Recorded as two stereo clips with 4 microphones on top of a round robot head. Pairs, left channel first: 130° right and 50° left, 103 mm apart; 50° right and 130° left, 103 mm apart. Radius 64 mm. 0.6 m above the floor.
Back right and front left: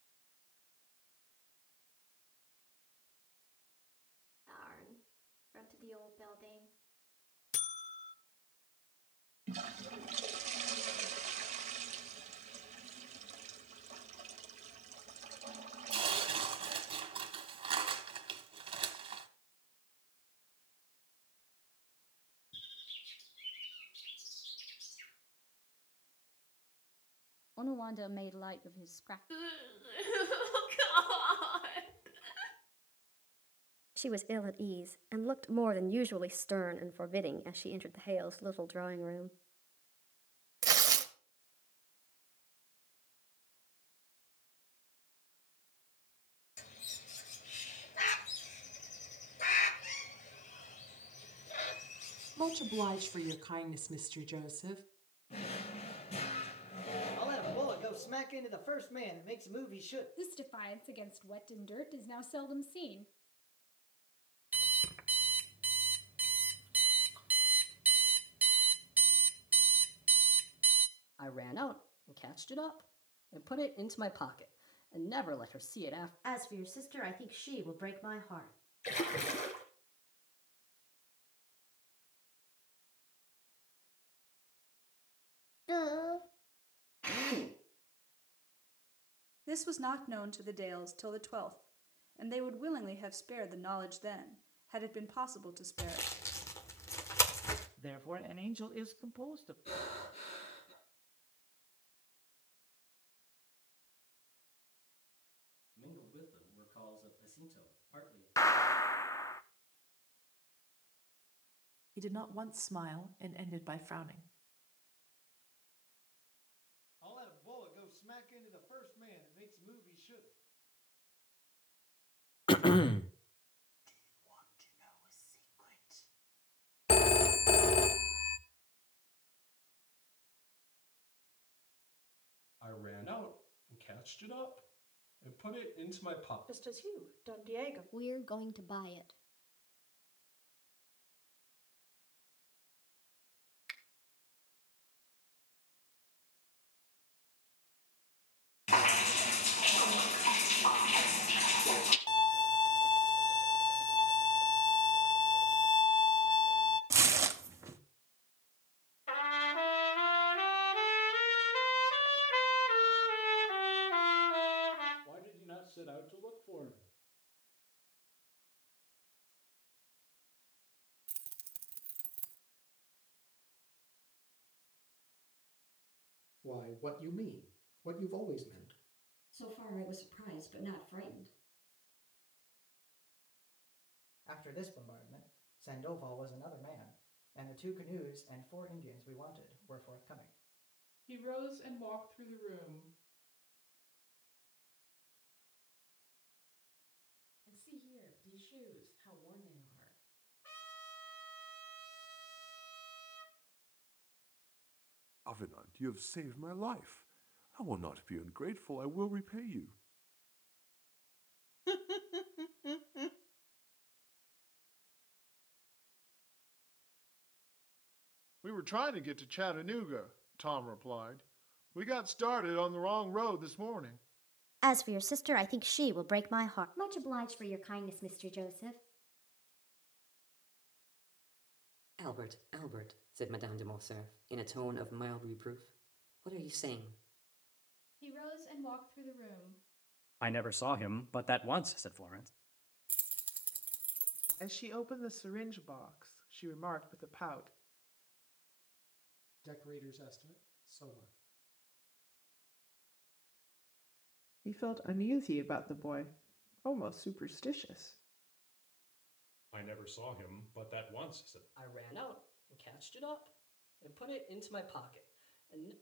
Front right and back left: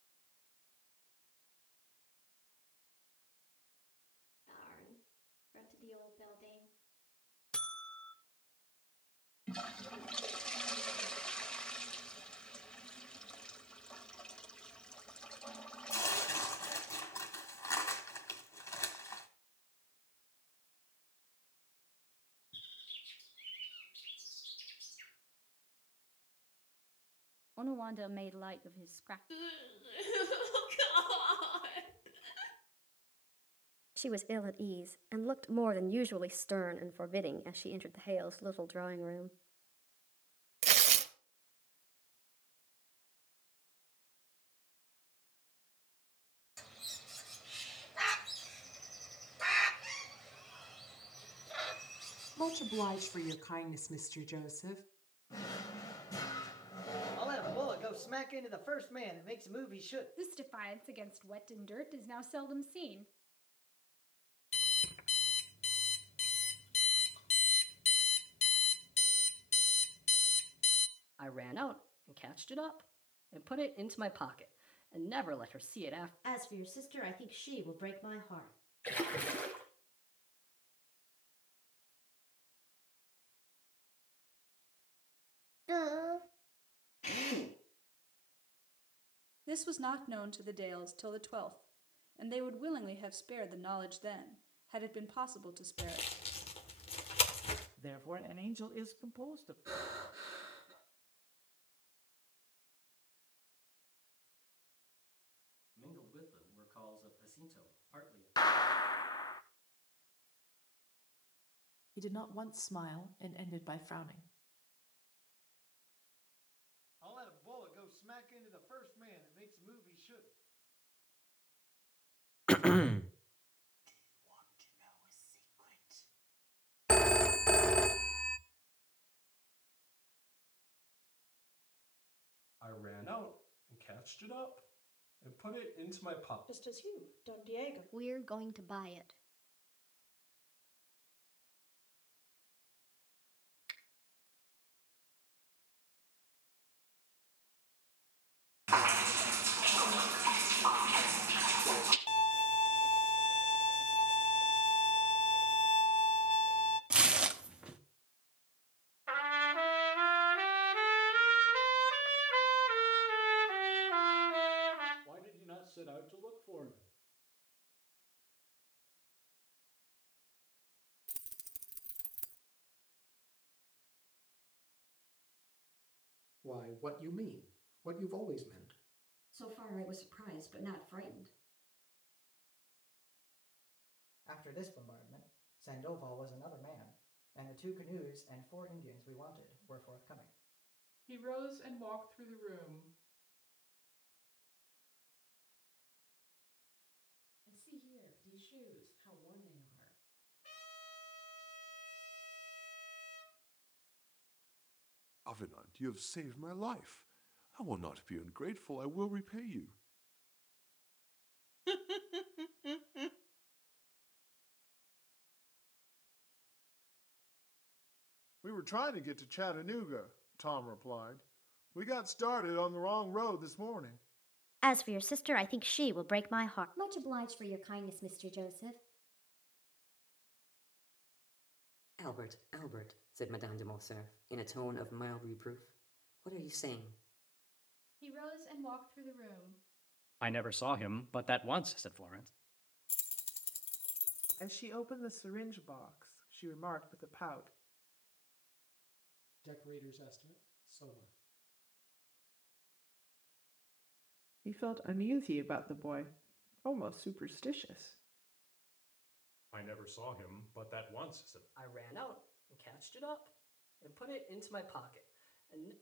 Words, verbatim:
Darn. Run to the old building. Onuwanda made light of his scratch. Oh, God! She was ill at ease, and looked more than usually stern and forbidding as she entered the Hales' little drawing room. Much obliged for your kindness, Mister Joseph. Smack into the first man who makes a move he should. This defiance against wet and dirt is now seldom seen. I ran out and catched it up and put it into my pocket and never let her see it after. As for your sister, I think she will break my heart. This was not known to the Dales till the twelfth, and they would willingly have spared the knowledge then, had it been possible to spare it. Therefore, an angel is composed of... Mingled with them were calls of Jacinto, partly... He did not once smile and ended by frowning. I'll let a bullet go smack into the first man that makes a move he should. Do you want to know a secret? I ran out and catched it up and put it into my pocket. Just as you, Don Diego. We're going to buy it. Set out to look for him. Why, what you mean, what you've always meant. So far I was surprised, but not frightened. After this bombardment, Sandoval was another man, and the two canoes and four Indians we wanted were forthcoming. He rose and walked through the room. See here, these shoes, how worn they are. Avenant, you have saved my life. I will not be ungrateful. I will repay you. We were trying to get to Chattanooga, Tom replied. We got started on the wrong road this morning. As for your sister, I think she will break my heart. Much obliged for your kindness, Mister Joseph. Albert, Albert, said Madame de Morcerf, in a tone of mild reproof. What are you saying? He rose and walked through the room. I never saw him but that once, said Florence. As she opened the syringe box, she remarked with a pout. Decorator's estimate, so much. He felt uneasy about the boy, almost superstitious. I never saw him but that once, said I ran out and catched it up and put it into my pocket. And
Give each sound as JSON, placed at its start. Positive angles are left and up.
{"t": 4.5, "sound": "a woman speaking", "azimuth_deg": -50, "distance_m": 5.5}
{"t": 7.5, "sound": "a buzzer", "azimuth_deg": -130, "distance_m": 0.5}
{"t": 9.5, "sound": "a toilet flushing", "azimuth_deg": 35, "distance_m": 1.1}
{"t": 15.9, "sound": "tearing paper", "azimuth_deg": 15, "distance_m": 1.8}
{"t": 22.5, "sound": "a bird", "azimuth_deg": -120, "distance_m": 7.0}
{"t": 27.6, "sound": "a woman speaking", "azimuth_deg": -165, "distance_m": 0.8}
{"t": 29.3, "sound": "crying", "azimuth_deg": -60, "distance_m": 3.0}
{"t": 34.0, "sound": "a woman speaking", "azimuth_deg": 85, "distance_m": 0.6}
{"t": 40.6, "sound": "tearing paper", "azimuth_deg": 105, "distance_m": 0.7}
{"t": 46.6, "sound": "a bird", "azimuth_deg": -135, "distance_m": 1.0}
{"t": 52.4, "sound": "a woman speaking", "azimuth_deg": 10, "distance_m": 2.0}
{"t": 55.3, "sound": "a drawer", "azimuth_deg": -110, "distance_m": 0.5}
{"t": 57.1, "sound": "a man speaking", "azimuth_deg": -130, "distance_m": 3.0}
{"t": 60.2, "sound": "a woman speaking", "azimuth_deg": -150, "distance_m": 1.2}
{"t": 64.5, "sound": "an alarm clock", "azimuth_deg": -30, "distance_m": 1.1}
{"t": 71.2, "sound": "a man speaking", "azimuth_deg": -155, "distance_m": 0.9}
{"t": 76.2, "sound": "a woman speaking", "azimuth_deg": -65, "distance_m": 3.5}
{"t": 78.8, "sound": "a splash", "azimuth_deg": -125, "distance_m": 2.5}
{"t": 85.7, "sound": "a child speaking", "azimuth_deg": -175, "distance_m": 0.7}
{"t": 87.0, "sound": "a drill", "azimuth_deg": -55, "distance_m": 4.5}
{"t": 89.5, "sound": "a woman speaking", "azimuth_deg": 100, "distance_m": 1.4}
{"t": 95.8, "sound": "sawing", "azimuth_deg": -70, "distance_m": 1.6}
{"t": 97.8, "sound": "a man speaking", "azimuth_deg": 110, "distance_m": 0.9}
{"t": 99.7, "sound": "breathing", "azimuth_deg": -160, "distance_m": 6.0}
{"t": 105.8, "sound": "a man speaking", "azimuth_deg": -135, "distance_m": 6.5}
{"t": 108.4, "sound": "a gunshot", "azimuth_deg": -85, "distance_m": 0.8}
{"t": 112.0, "sound": "a woman speaking", "azimuth_deg": -5, "distance_m": 1.3}
{"t": 117.0, "sound": "a man speaking", "azimuth_deg": -150, "distance_m": 4.0}
{"t": 122.5, "sound": "throat clearing", "azimuth_deg": -125, "distance_m": 0.7}
{"t": 123.8, "sound": "whispering", "azimuth_deg": 175, "distance_m": 1.4}
{"t": 126.9, "sound": "a phone ringing", "azimuth_deg": -130, "distance_m": 0.6}
{"t": 132.6, "sound": "a man speaking", "azimuth_deg": -115, "distance_m": 4.0}
{"t": 136.5, "sound": "a woman speaking", "azimuth_deg": -25, "distance_m": 2.5}
{"t": 137.9, "sound": "a woman speaking", "azimuth_deg": -150, "distance_m": 0.8}
{"t": 143.7, "sound": "a finger snap", "azimuth_deg": 135, "distance_m": 1.0}
{"t": 148.7, "sound": "dripping", "azimuth_deg": -160, "distance_m": 0.9}
{"t": 152.1, "sound": "a violin", "azimuth_deg": -85, "distance_m": 0.6}
{"t": 156.9, "sound": "tearing paper", "azimuth_deg": 65, "distance_m": 1.2}
{"t": 159.1, "sound": "a trumpet", "azimuth_deg": -155, "distance_m": 2.5}
{"t": 165.1, "sound": "a man speaking", "azimuth_deg": -145, "distance_m": 2.0}
{"t": 171.1, "sound": "keys jangling", "azimuth_deg": 45, "distance_m": 0.9}
{"t": 176.4, "sound": "a man speaking", "azimuth_deg": -140, "distance_m": 5.5}
{"t": 179.3, "sound": "a woman speaking", "azimuth_deg": -155, "distance_m": 8.5}
{"t": 184.3, "sound": "a man speaking", "azimuth_deg": -95, "distance_m": 2.5}
{"t": 191.1, "sound": "a woman speaking", "azimuth_deg": -145, "distance_m": 9.0}
{"t": 197.5, "sound": "a woman speaking", "azimuth_deg": -90, "distance_m": 7.0}
{"t": 200.4, "sound": "a trumpet", "azimuth_deg": -65, "distance_m": 3.5}
{"t": 205.3, "sound": "a man speaking", "azimuth_deg": 40, "distance_m": 0.6}
{"t": 211.7, "sound": "laughter", "azimuth_deg": -140, "distance_m": 0.6}
{"t": 218.4, "sound": "a man speaking", "azimuth_deg": -20, "distance_m": 0.8}
{"t": 224.6, "sound": "a woman speaking", "azimuth_deg": 20, "distance_m": 0.6}
{"t": 226.8, "sound": "a woman speaking", "azimuth_deg": 155, "distance_m": 1.4}
{"t": 232.0, "sound": "a man speaking", "azimuth_deg": 5, "distance_m": 1.6}
{"t": 238.0, "sound": "a woman speaking", "azimuth_deg": -150, "distance_m": 4.0}
{"t": 240.2, "sound": "a man speaking", "azimuth_deg": -110, "distance_m": 0.7}
{"t": 242.9, "sound": "keys jangling", "azimuth_deg": -25, "distance_m": 1.4}
{"t": 244.4, "sound": "a woman speaking", "azimuth_deg": -65, "distance_m": 1.0}
{"t": 249.4, "sound": "a man speaking", "azimuth_deg": -85, "distance_m": 5.5}
{"t": 254.4, "sound": "a woman speaking", "azimuth_deg": -170, "distance_m": 0.8}
{"t": 259.5, "sound": "a man speaking", "azimuth_deg": -110, "distance_m": 3.0}
{"t": 261.6, "sound": "a man speaking", "azimuth_deg": -115, "distance_m": 2.5}